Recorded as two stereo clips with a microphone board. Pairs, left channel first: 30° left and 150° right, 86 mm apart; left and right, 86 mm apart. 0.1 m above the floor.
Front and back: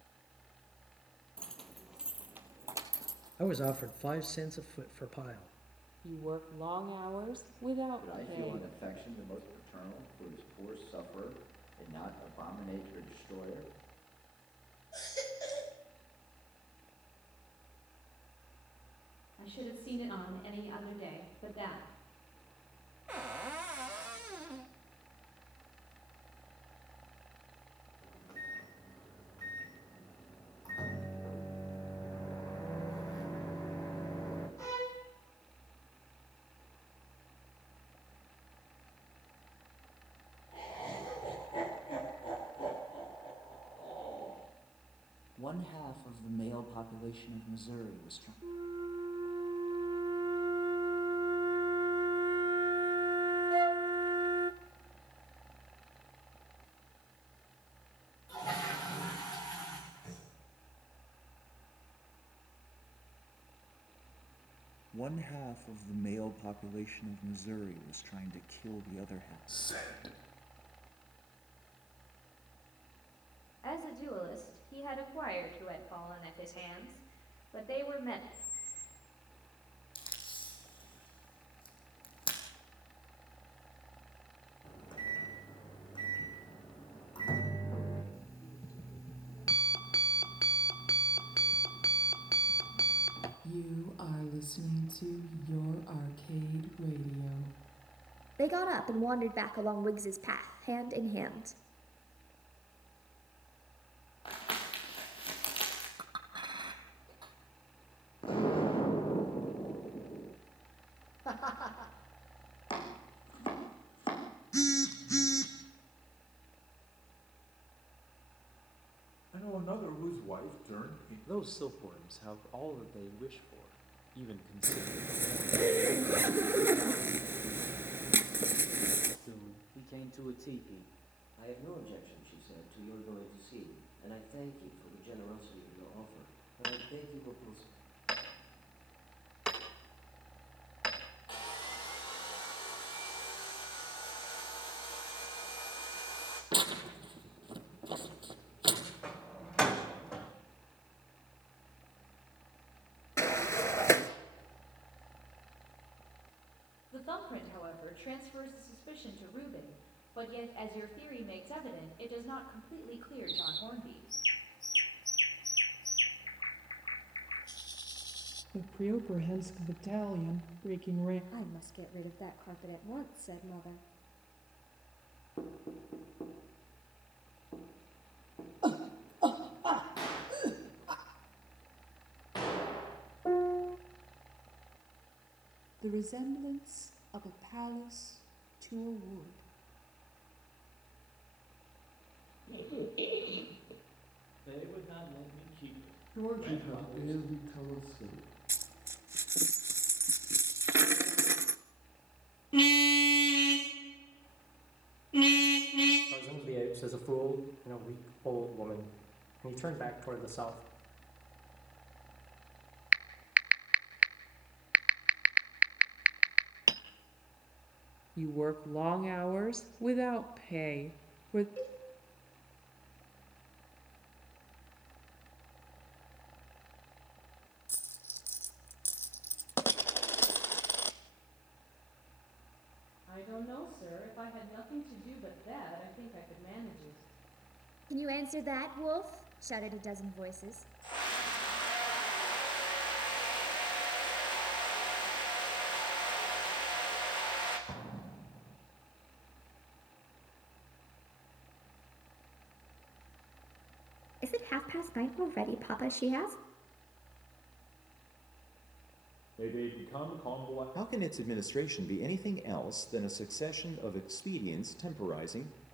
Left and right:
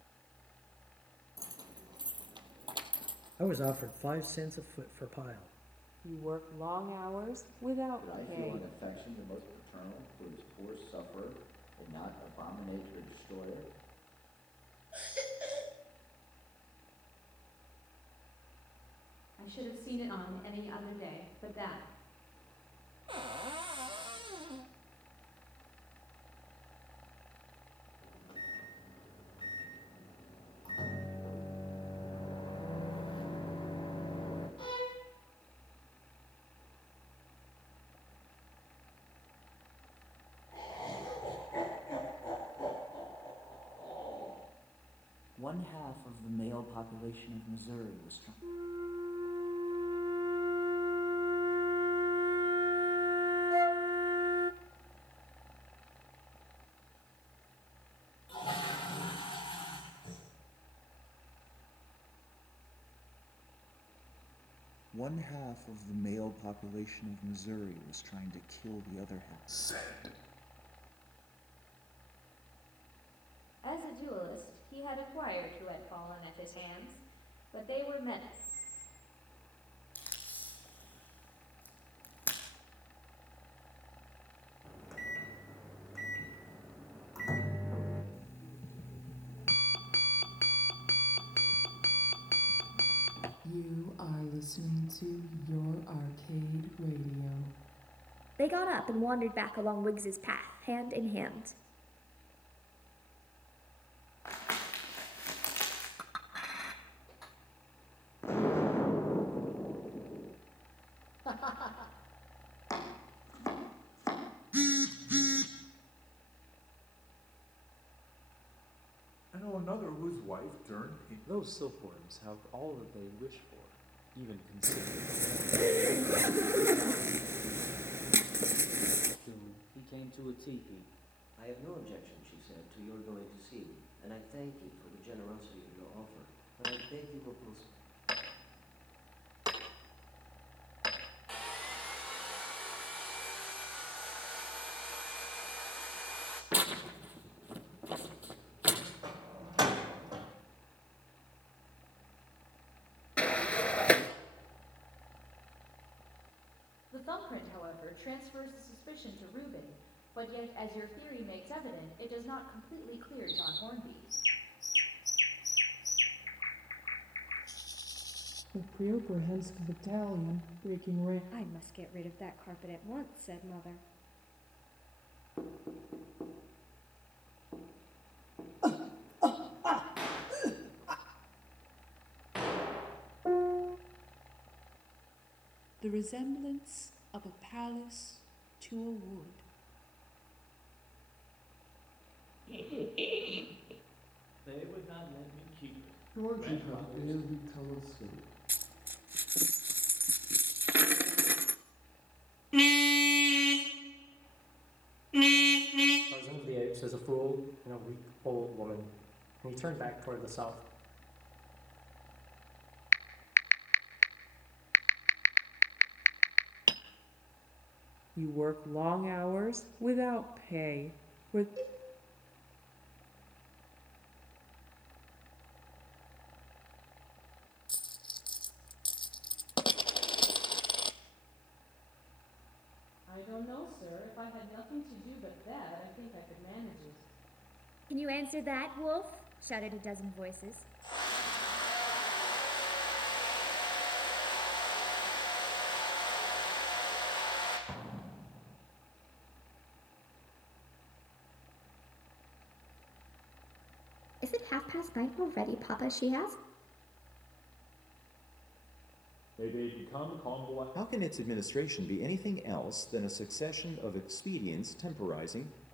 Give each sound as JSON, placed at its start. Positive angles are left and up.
{"t": 1.4, "sound": "keys jangling", "azimuth_deg": -50, "distance_m": 2.5}
{"t": 3.4, "sound": "a man speaking", "azimuth_deg": -50, "distance_m": 1.6}
{"t": 6.0, "sound": "a woman speaking", "azimuth_deg": -140, "distance_m": 2.5}
{"t": 8.0, "sound": "a man speaking", "azimuth_deg": 65, "distance_m": 9.0}
{"t": 14.9, "sound": "a baby crying", "azimuth_deg": -15, "distance_m": 7.0}
{"t": 19.4, "sound": "a woman speaking", "azimuth_deg": 35, "distance_m": 10.0}
{"t": 23.1, "sound": "a cupboard door", "azimuth_deg": -70, "distance_m": 2.5}
{"t": 28.0, "sound": "a microwave", "azimuth_deg": 80, "distance_m": 7.5}
{"t": 34.6, "sound": "a violin", "azimuth_deg": 80, "distance_m": 5.0}
{"t": 40.5, "sound": "laughter", "azimuth_deg": 35, "distance_m": 10.0}
{"t": 45.4, "sound": "a man speaking", "azimuth_deg": 25, "distance_m": 4.0}
{"t": 48.4, "sound": "a flute", "azimuth_deg": -120, "distance_m": 1.3}
{"t": 53.5, "sound": "a flute", "azimuth_deg": -130, "distance_m": 0.6}
{"t": 58.3, "sound": "a toilet flushing", "azimuth_deg": 75, "distance_m": 9.0}
{"t": 64.9, "sound": "a man speaking", "azimuth_deg": 75, "distance_m": 1.4}
{"t": 69.5, "sound": "whispering", "azimuth_deg": 50, "distance_m": 5.0}
{"t": 73.6, "sound": "a woman speaking", "azimuth_deg": 75, "distance_m": 7.0}
{"t": 78.3, "sound": "a squeak", "azimuth_deg": -30, "distance_m": 9.0}
{"t": 80.0, "sound": "tape being pulled", "azimuth_deg": 20, "distance_m": 5.0}
{"t": 84.6, "sound": "a microwave", "azimuth_deg": 0, "distance_m": 6.0}
{"t": 88.1, "sound": "an alarm clock", "azimuth_deg": 45, "distance_m": 1.2}
{"t": 93.4, "sound": "a woman speaking", "azimuth_deg": 50, "distance_m": 4.5}
{"t": 98.4, "sound": "a woman speaking", "azimuth_deg": -135, "distance_m": 1.7}
{"t": 104.2, "sound": "crumpling", "azimuth_deg": 30, "distance_m": 7.0}
{"t": 106.0, "sound": "a clink", "azimuth_deg": -175, "distance_m": 3.0}
{"t": 108.2, "sound": "an explosion", "azimuth_deg": 30, "distance_m": 3.5}
{"t": 111.2, "sound": "laughter", "azimuth_deg": 80, "distance_m": 5.5}
{"t": 112.7, "sound": "chopping", "azimuth_deg": 40, "distance_m": 6.5}
{"t": 114.5, "sound": "a phone buzzing", "azimuth_deg": -25, "distance_m": 2.5}
{"t": 119.3, "sound": "a man speaking", "azimuth_deg": 25, "distance_m": 6.0}
{"t": 121.3, "sound": "a man speaking", "azimuth_deg": -50, "distance_m": 3.0}
{"t": 124.6, "sound": "a zipper", "azimuth_deg": -115, "distance_m": 0.9}
{"t": 129.3, "sound": "a man speaking", "azimuth_deg": 80, "distance_m": 3.5}
{"t": 131.4, "sound": "a man speaking", "azimuth_deg": 10, "distance_m": 7.5}
{"t": 136.6, "sound": "hammering", "azimuth_deg": -50, "distance_m": 4.5}
{"t": 141.3, "sound": "sawing", "azimuth_deg": 5, "distance_m": 4.5}
{"t": 146.5, "sound": "tearing paper", "azimuth_deg": -160, "distance_m": 3.0}
{"t": 149.0, "sound": "a door slam", "azimuth_deg": -50, "distance_m": 3.5}
{"t": 153.2, "sound": "a sliding door", "azimuth_deg": 25, "distance_m": 1.3}
{"t": 156.9, "sound": "a woman speaking", "azimuth_deg": 45, "distance_m": 8.5}
{"t": 163.3, "sound": "a bird", "azimuth_deg": 55, "distance_m": 0.6}
{"t": 168.5, "sound": "a woman speaking", "azimuth_deg": -60, "distance_m": 1.9}
{"t": 171.3, "sound": "a woman speaking", "azimuth_deg": 15, "distance_m": 2.0}
{"t": 175.4, "sound": "knocking", "azimuth_deg": 5, "distance_m": 7.5}
{"t": 178.6, "sound": "a shout", "azimuth_deg": -145, "distance_m": 3.0}
{"t": 180.0, "sound": "a gunshot", "azimuth_deg": -5, "distance_m": 9.5}
{"t": 183.2, "sound": "a piano", "azimuth_deg": -30, "distance_m": 0.7}
{"t": 185.8, "sound": "a woman speaking", "azimuth_deg": 180, "distance_m": 2.5}
{"t": 192.5, "sound": "a squeak", "azimuth_deg": -5, "distance_m": 2.0}
{"t": 194.4, "sound": "a man speaking", "azimuth_deg": 10, "distance_m": 8.5}
{"t": 196.2, "sound": "a woman speaking", "azimuth_deg": 50, "distance_m": 5.5}
{"t": 198.5, "sound": "a dropped coin", "azimuth_deg": -130, "distance_m": 0.5}
{"t": 202.5, "sound": "a car horn", "azimuth_deg": 5, "distance_m": 6.5}
{"t": 206.1, "sound": "a man speaking", "azimuth_deg": -35, "distance_m": 6.0}
{"t": 212.9, "sound": "typing on a keyboard", "azimuth_deg": 140, "distance_m": 0.5}
{"t": 216.7, "sound": "hammering", "azimuth_deg": -110, "distance_m": 0.6}
{"t": 218.2, "sound": "a woman speaking", "azimuth_deg": -50, "distance_m": 1.5}
{"t": 221.6, "sound": "a cowbell", "azimuth_deg": -40, "distance_m": 9.0}
{"t": 227.7, "sound": "a dropped coin", "azimuth_deg": 95, "distance_m": 0.9}
{"t": 233.1, "sound": "a woman speaking", "azimuth_deg": 55, "distance_m": 6.5}
{"t": 237.9, "sound": "a woman speaking", "azimuth_deg": -145, "distance_m": 1.5}
{"t": 240.8, "sound": "a scream", "azimuth_deg": 60, "distance_m": 6.5}
{"t": 247.7, "sound": "an explosion", "azimuth_deg": 0, "distance_m": 4.0}
{"t": 254.2, "sound": "a woman speaking", "azimuth_deg": 80, "distance_m": 2.0}
{"t": 259.4, "sound": "a man speaking", "azimuth_deg": 55, "distance_m": 3.5}
{"t": 260.8, "sound": "a man speaking", "azimuth_deg": 60, "distance_m": 2.0}